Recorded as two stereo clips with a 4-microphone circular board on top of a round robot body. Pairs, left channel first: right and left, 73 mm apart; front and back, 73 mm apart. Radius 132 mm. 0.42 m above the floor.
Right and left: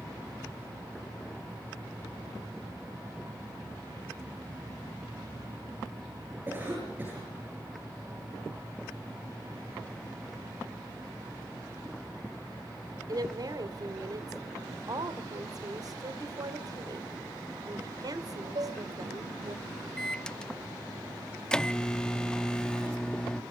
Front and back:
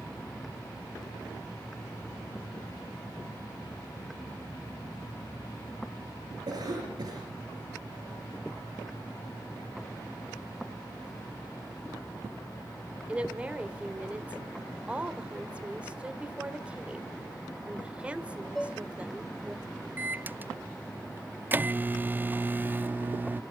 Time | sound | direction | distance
6.5 | a cough | 155° left | 9 m
13.1 | a woman speaking | 110° left | 2.5 m
18.6 | dishes clattering | 90° left | 1.4 m
20.0 | a microwave | 155° right | 0.6 m